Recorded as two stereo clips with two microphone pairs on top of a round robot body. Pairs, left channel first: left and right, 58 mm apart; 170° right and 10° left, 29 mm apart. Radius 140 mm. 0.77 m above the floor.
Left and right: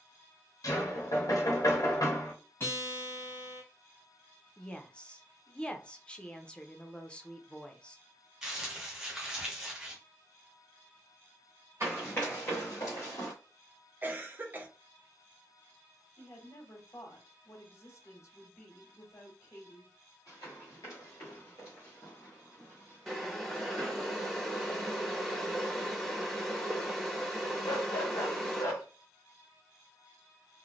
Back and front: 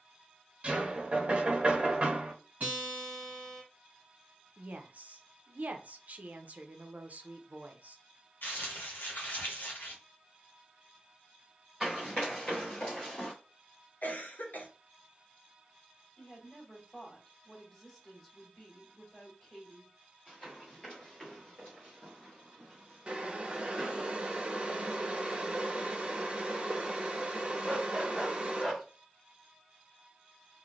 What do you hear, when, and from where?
0.6 s knocking: 70° left, 0.8 m
2.6 s a guitar: 45° left, 0.9 m
4.6 s a woman speaking: 20° left, 0.8 m
8.4 s crumpling: 170° right, 0.9 m
11.8 s running footsteps: 85° right, 0.7 m; by 13.3 s 135° left, 1.6 m
14.0 s a cough: 145° right, 0.8 m
16.2 s a woman speaking: 115° left, 1.8 m
20.3 s running footsteps: 130° left, 1.3 m; by 24.1 s 60° right, 1.1 m
23.1 s boiling: 5° left, 1.1 m
27.6 s a dog barking: 105° left, 0.8 m